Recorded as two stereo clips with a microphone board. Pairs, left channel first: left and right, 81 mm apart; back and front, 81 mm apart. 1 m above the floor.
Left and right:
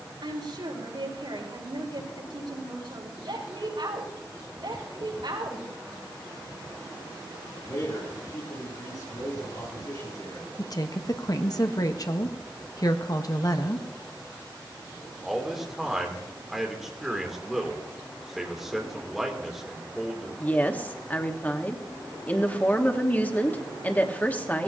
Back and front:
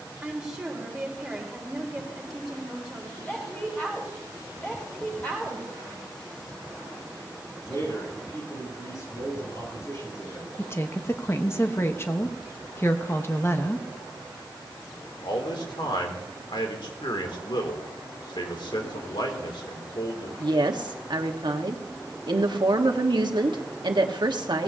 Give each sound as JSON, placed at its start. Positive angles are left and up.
{"t": 0.2, "sound": "a woman speaking", "azimuth_deg": -85, "distance_m": 4.0}
{"t": 3.2, "sound": "a woman speaking", "azimuth_deg": -110, "distance_m": 5.5}
{"t": 7.7, "sound": "a man speaking", "azimuth_deg": 130, "distance_m": 10.0}
{"t": 10.6, "sound": "a woman speaking", "azimuth_deg": 125, "distance_m": 1.1}
{"t": 15.2, "sound": "a man speaking", "azimuth_deg": -175, "distance_m": 3.0}
{"t": 20.4, "sound": "a woman speaking", "azimuth_deg": 20, "distance_m": 1.4}